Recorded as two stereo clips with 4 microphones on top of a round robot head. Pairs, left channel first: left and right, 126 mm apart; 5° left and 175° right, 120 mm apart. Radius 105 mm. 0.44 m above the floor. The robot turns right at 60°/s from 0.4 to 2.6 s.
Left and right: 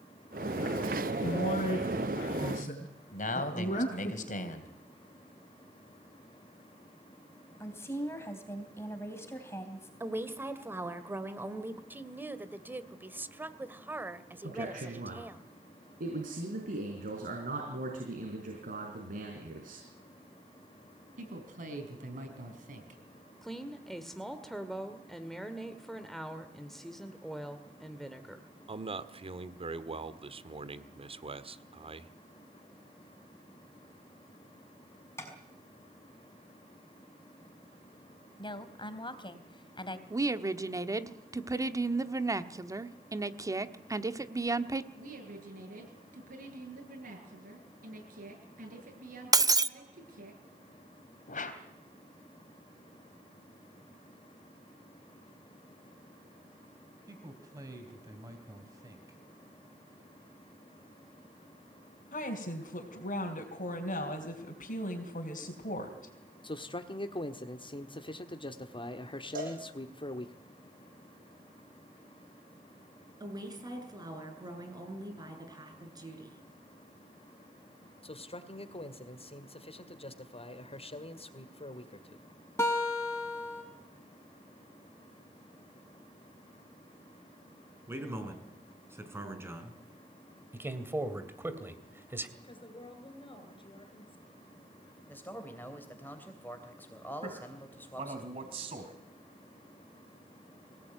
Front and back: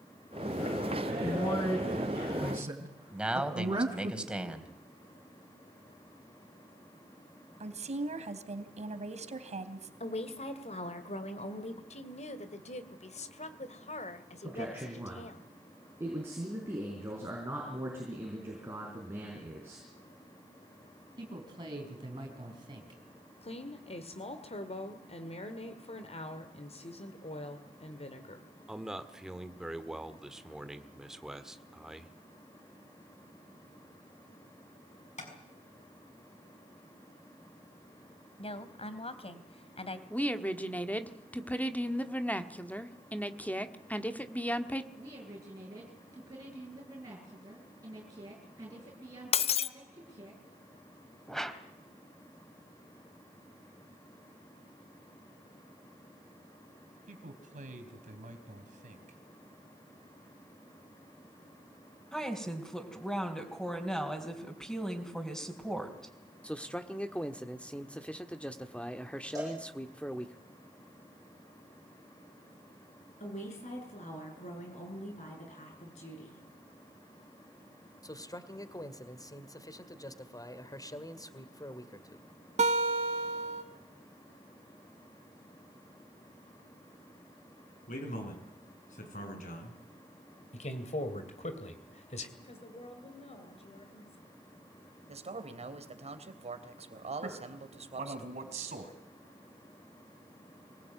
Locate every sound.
1.2 s a man speaking: 50° left, 3.5 m; by 4.1 s 135° left, 3.5 m
3.1 s a man speaking: 105° left, 3.5 m
7.6 s a woman speaking: 165° left, 3 m
10.0 s a woman speaking: 20° right, 1.9 m
11.9 s a woman speaking: 15° right, 1.9 m
14.4 s a man speaking: 100° right, 4.5 m
21.2 s a man speaking: 115° right, 4.5 m
23.4 s a woman speaking: 5° left, 1.9 m
28.7 s a man speaking: 90° right, 1.5 m
35.2 s tapping: 20° left, 5.5 m
38.4 s a woman speaking: 40° left, 2.5 m
40.1 s a woman speaking: 60° right, 1.5 m
45.0 s a woman speaking: 105° right, 7.5 m
49.3 s breaking glass: 30° right, 0.8 m
51.3 s a whoosh: 95° left, 3.5 m
57.1 s a man speaking: 160° right, 3.5 m
62.1 s a woman speaking: 90° left, 3.5 m
66.4 s a man speaking: 80° left, 1.3 m
69.3 s a cowbell: 105° right, 9.5 m
73.2 s a woman speaking: 30° right, 7.5 m
78.0 s a man speaking: 60° left, 2 m
82.6 s a guitar: 165° left, 4 m
87.9 s a man speaking: 20° right, 6 m
90.5 s a man speaking: 20° right, 2.5 m
92.4 s a woman speaking: 40° left, 7 m
95.1 s a man speaking: 165° left, 3 m
97.2 s a man speaking: 140° right, 3 m